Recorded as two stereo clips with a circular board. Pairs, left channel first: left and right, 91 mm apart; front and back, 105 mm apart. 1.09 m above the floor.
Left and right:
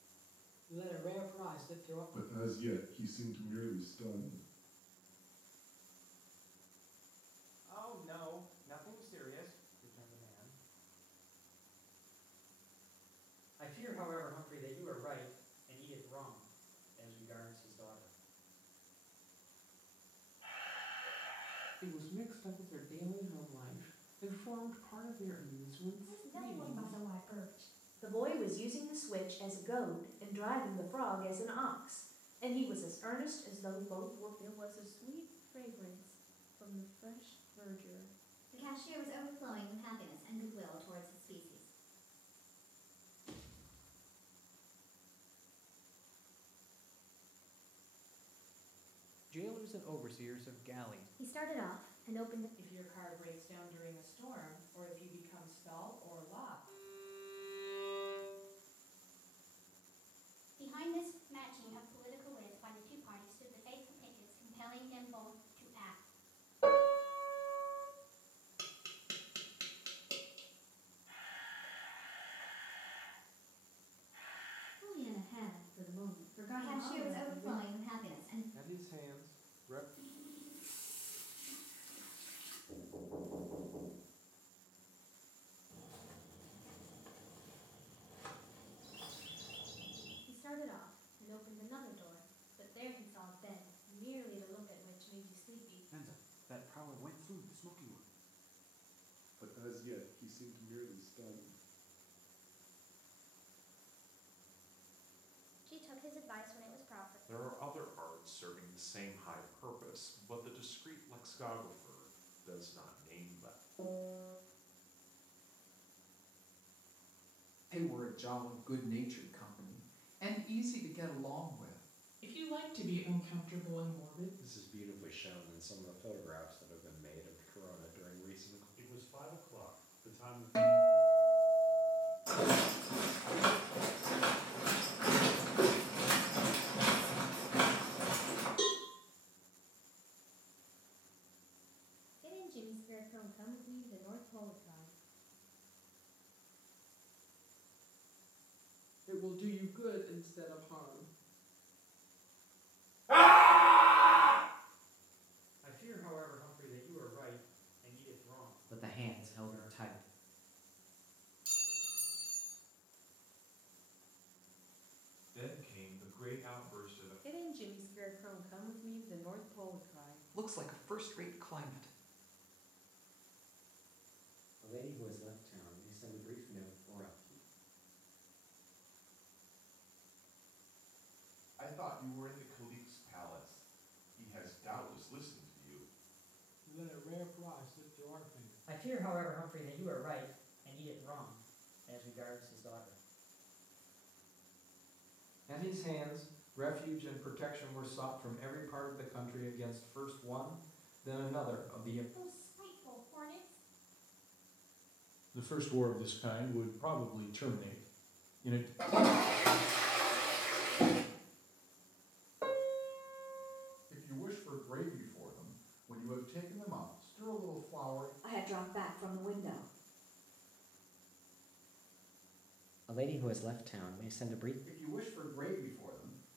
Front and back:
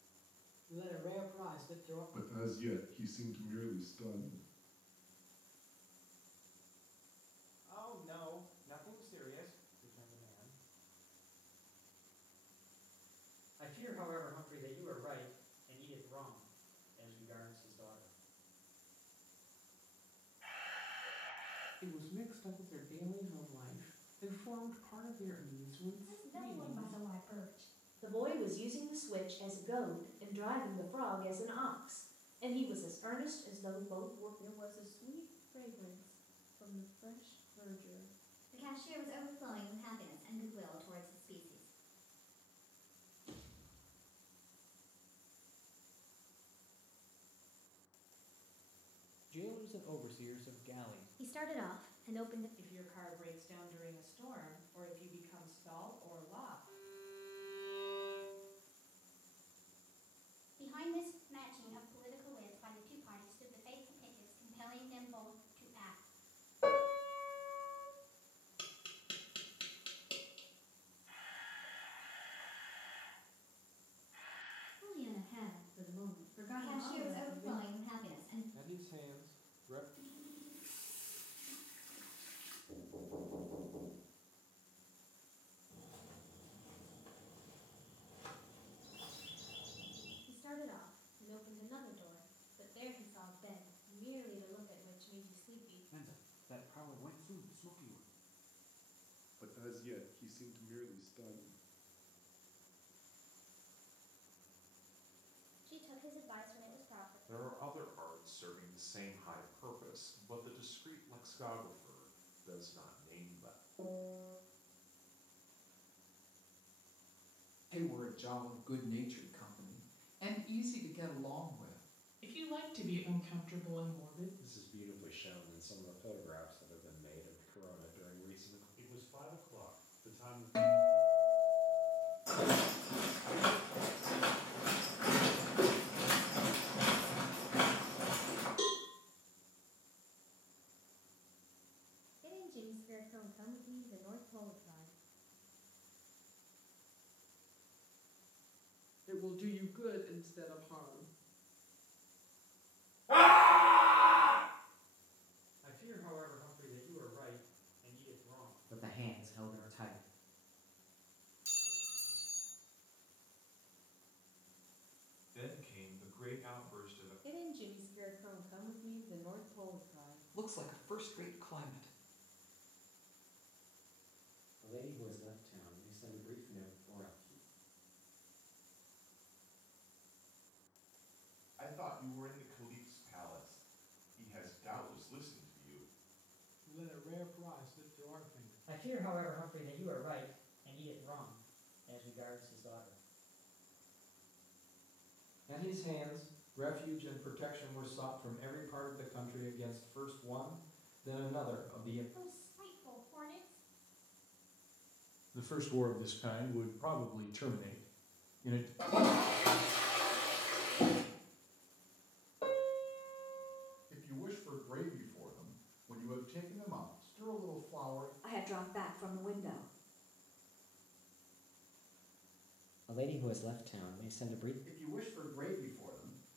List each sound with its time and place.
0.7 s a man speaking: 120° left, 1.4 m
2.1 s a man speaking: 90° left, 2 m
7.7 s a man speaking: 45° left, 0.9 m
13.6 s a man speaking: 130° left, 1.4 m
20.4 s a camera shutter: 90° left, 2 m
21.8 s a woman speaking: 70° left, 1.8 m
26.1 s a woman speaking: 90° left, 2 m
28.0 s a woman speaking: 160° left, 1.1 m
34.4 s a woman speaking: straight ahead, 0.8 m
38.5 s a woman speaking: 80° left, 1.8 m
43.3 s a pop: 170° left, 0.7 m
49.3 s a man speaking: straight ahead, 0.5 m
51.2 s a woman speaking: 100° left, 0.5 m
52.6 s a woman speaking: 90° left, 1.6 m
56.7 s a violin: 50° left, 0.7 m
60.6 s a woman speaking: 100° left, 1.8 m
66.6 s a piano: 65° left, 1.5 m
68.6 s tapping: 35° right, 0.8 m
71.1 s a camera shutter: 90° left, 1.6 m
74.8 s a woman speaking: 85° left, 1.4 m
76.6 s a woman speaking: 10° right, 1.2 m
78.5 s a man speaking: 150° right, 0.5 m
79.9 s a running tap: 80° left, 0.7 m
82.7 s knocking: 160° left, 1.5 m
85.7 s a bird: 20° left, 1.4 m
90.3 s a woman speaking: 40° left, 1.1 m
95.9 s a man speaking: straight ahead, 0.6 m
99.4 s a man speaking: 90° right, 0.7 m
105.7 s a woman speaking: 175° right, 0.6 m
107.3 s a man speaking: 175° right, 0.8 m
113.8 s a piano: 150° left, 0.9 m
117.7 s a woman speaking: 35° left, 1.2 m
122.2 s a woman speaking: 95° left, 2.0 m
124.4 s a man speaking: 5° left, 0.7 m
128.8 s a man speaking: 155° left, 1.5 m
130.6 s a guitar: 45° left, 0.6 m
132.3 s a rattle: 60° left, 1.7 m
138.6 s a cowbell: 120° left, 1.3 m
142.2 s a woman speaking: 120° left, 0.5 m
149.1 s a woman speaking: 85° left, 0.9 m
153.1 s a scream: 10° left, 1.5 m
155.6 s a man speaking: 150° left, 1.1 m
158.7 s a man speaking: 175° left, 0.6 m
161.4 s a clink: 110° right, 0.8 m
165.3 s a man speaking: 85° left, 2.0 m
167.2 s a woman speaking: 170° left, 0.7 m
170.3 s a woman speaking: 10° right, 0.8 m
174.6 s a man speaking: 15° left, 1.2 m
181.6 s a man speaking: 95° left, 2.0 m
186.7 s a man speaking: 85° left, 0.8 m
188.7 s a man speaking: straight behind, 0.9 m
195.5 s a man speaking: 15° left, 1.7 m
202.1 s a woman speaking: 85° left, 1.7 m
205.3 s a man speaking: 55° left, 0.7 m
208.8 s a toilet flushing: 25° left, 1.7 m
212.4 s a piano: 25° right, 0.6 m
213.9 s a man speaking: 120° left, 1.5 m
218.2 s a woman speaking: 80° right, 0.7 m
222.9 s a man speaking: 10° left, 0.5 m
224.7 s a man speaking: 100° left, 1.9 m